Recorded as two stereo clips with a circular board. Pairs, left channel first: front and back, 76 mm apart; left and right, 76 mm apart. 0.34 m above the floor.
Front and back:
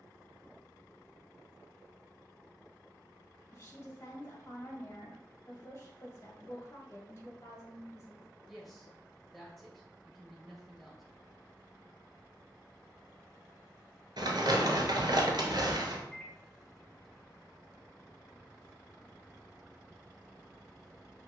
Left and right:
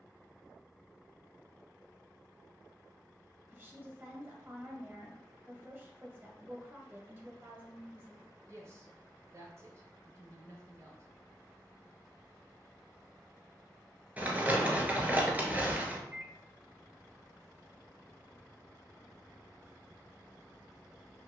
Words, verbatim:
If she descends upon our mirror, her first footstep will crop it into a thousand pieces. Yes, that's it. We can do nothing else.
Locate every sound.
3.5 s a woman speaking: 35° right, 1.3 m
8.5 s a woman speaking: 90° right, 1.2 m
14.2 s crumpling: 160° right, 1.1 m
16.1 s a microwave: 90° right, 0.8 m